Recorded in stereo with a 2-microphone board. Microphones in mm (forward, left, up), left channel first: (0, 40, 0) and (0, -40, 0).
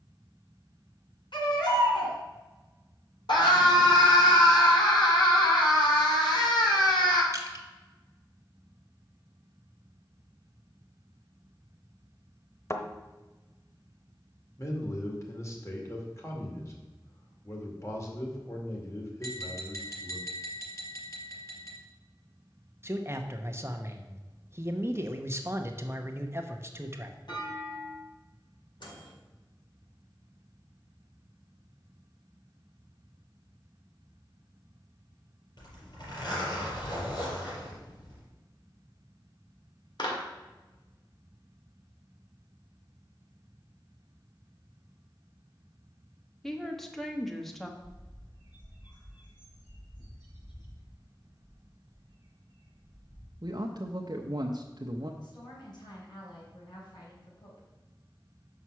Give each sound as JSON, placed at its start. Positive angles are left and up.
{"t": 1.3, "sound": "a baby crying", "side_deg": 75, "distance_m": 3.0}
{"t": 3.3, "sound": "a scream", "side_deg": 75, "distance_m": 2.5}
{"t": 7.3, "sound": "crushing", "side_deg": -40, "distance_m": 1.5}
{"t": 12.7, "sound": "a thud", "side_deg": 40, "distance_m": 0.9}
{"t": 14.6, "sound": "a man speaking", "side_deg": 35, "distance_m": 2.0}
{"t": 19.2, "sound": "tapping", "side_deg": 40, "distance_m": 2.0}
{"t": 22.8, "sound": "a man speaking", "side_deg": -30, "distance_m": 0.9}
{"t": 27.3, "sound": "a clunk", "side_deg": 65, "distance_m": 3.5}
{"t": 28.8, "sound": "a microwave", "side_deg": 75, "distance_m": 1.9}
{"t": 35.6, "sound": "a zipper", "side_deg": 60, "distance_m": 4.5}
{"t": 40.0, "sound": "a clap", "side_deg": 60, "distance_m": 1.8}
{"t": 46.4, "sound": "a woman speaking", "side_deg": 5, "distance_m": 1.2}
{"t": 47.8, "sound": "a bird", "side_deg": 65, "distance_m": 4.5}
{"t": 53.4, "sound": "a man speaking", "side_deg": -55, "distance_m": 0.7}
{"t": 55.2, "sound": "a woman speaking", "side_deg": 60, "distance_m": 4.0}